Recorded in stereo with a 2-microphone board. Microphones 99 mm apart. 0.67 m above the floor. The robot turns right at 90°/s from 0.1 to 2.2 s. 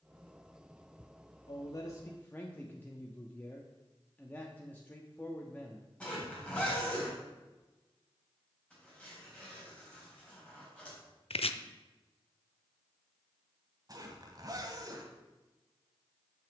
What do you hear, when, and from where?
1.5 s a man speaking: 90° left, 1.0 m; by 5.9 s 155° left, 1.0 m
6.0 s a zipper: 10° left (ahead or behind), 3.5 m
11.3 s chopping: 75° left (ahead or behind), 0.6 m
13.9 s a zipper: 40° right (ahead or behind), 1.6 m